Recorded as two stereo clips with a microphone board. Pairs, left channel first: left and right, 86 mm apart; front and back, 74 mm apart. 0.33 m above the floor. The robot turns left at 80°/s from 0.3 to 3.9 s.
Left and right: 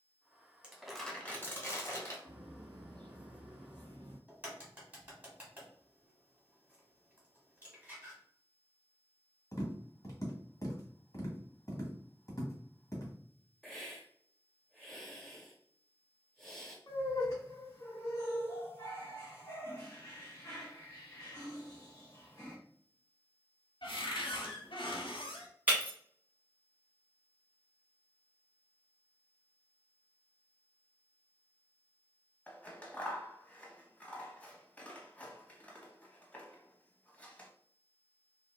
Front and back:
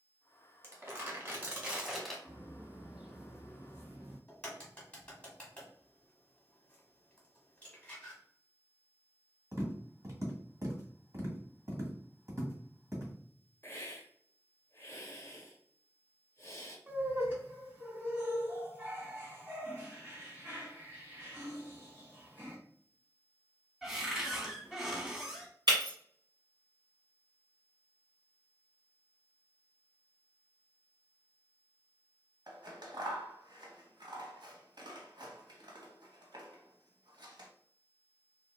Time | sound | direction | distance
0.6 | crumpling | 160° right | 1.0 m
2.2 | footsteps | 110° right | 0.8 m
4.3 | a crack | 50° right | 1.1 m
9.5 | tapping | 140° left | 1.2 m
13.6 | a hiss | 10° left | 0.9 m
16.9 | laughter | 120° left | 1.1 m
23.8 | a cupboard door | 95° left | 0.6 m
25.7 | breaking glass | 160° right | 1.6 m
32.5 | scissors | 165° left | 0.6 m